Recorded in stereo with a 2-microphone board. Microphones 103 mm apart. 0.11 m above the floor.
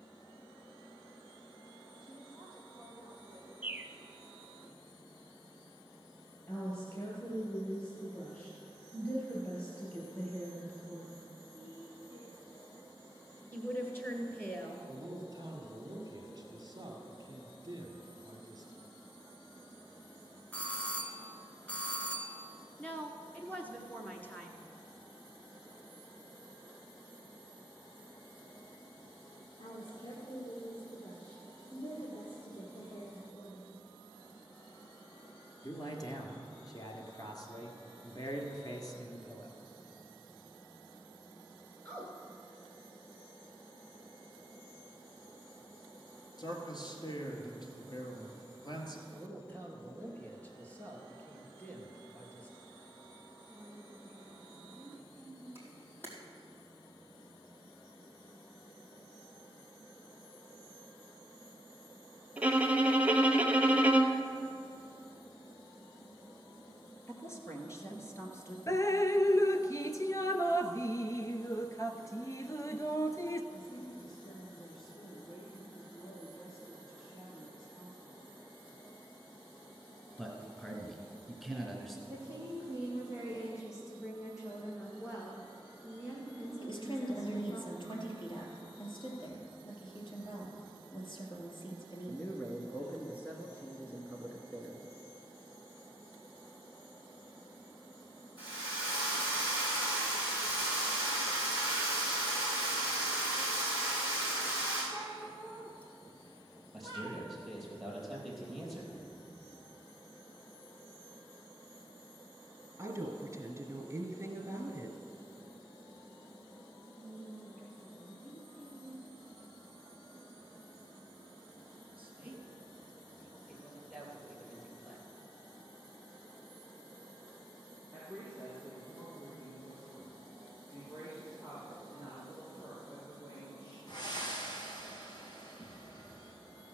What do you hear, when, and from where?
2.0 s a woman speaking: 55° left (ahead or behind), 4 m
3.6 s a bird: 20° right (ahead or behind), 0.8 m
6.5 s a woman speaking: 35° left (ahead or behind), 2.5 m
11.5 s a woman speaking: 55° left (ahead or behind), 2.5 m
13.5 s a woman speaking: 20° left (ahead or behind), 1.7 m
14.9 s a man speaking: 40° right (ahead or behind), 2 m
20.5 s a doorbell: 15° left (ahead or behind), 1.6 m
22.8 s a woman speaking: 15° left (ahead or behind), 1.1 m
29.6 s a woman speaking: 60° left (ahead or behind), 2.5 m
35.6 s a man speaking: 45° left (ahead or behind), 1.5 m
41.9 s a woman speaking: 15° left (ahead or behind), 1.2 m
46.4 s a man speaking: 45° left (ahead or behind), 1.9 m
49.1 s a man speaking: 15° left (ahead or behind), 2 m
53.5 s a woman speaking: 15° left (ahead or behind), 3.5 m
55.5 s a camera shutter: 20° left (ahead or behind), 2.5 m
62.4 s a violin: 15° right (ahead or behind), 0.8 m
67.1 s a woman speaking: 30° left (ahead or behind), 1.5 m
68.7 s dripping: 35° left (ahead or behind), 0.5 m
73.5 s a woman speaking: 50° left (ahead or behind), 2.5 m
80.2 s a man speaking: centre (ahead or behind), 1.6 m
82.1 s a woman speaking: 30° left (ahead or behind), 4.5 m
86.6 s a woman speaking: 55° left (ahead or behind), 2.5 m
92.1 s a man speaking: 20° left (ahead or behind), 1.2 m
98.4 s a drill: 50° left (ahead or behind), 5 m
104.9 s a cat meowing: 15° left (ahead or behind), 2.0 m
106.7 s a man speaking: centre (ahead or behind), 3.5 m
112.8 s a woman speaking: 25° right (ahead or behind), 1.3 m
117.0 s a woman speaking: 15° left (ahead or behind), 1.4 m
121.9 s a man speaking: 20° right (ahead or behind), 2.5 m
123.5 s a man speaking: centre (ahead or behind), 3 m
127.9 s a woman speaking: 40° left (ahead or behind), 3.5 m
133.9 s breathing: 45° left (ahead or behind), 1.4 m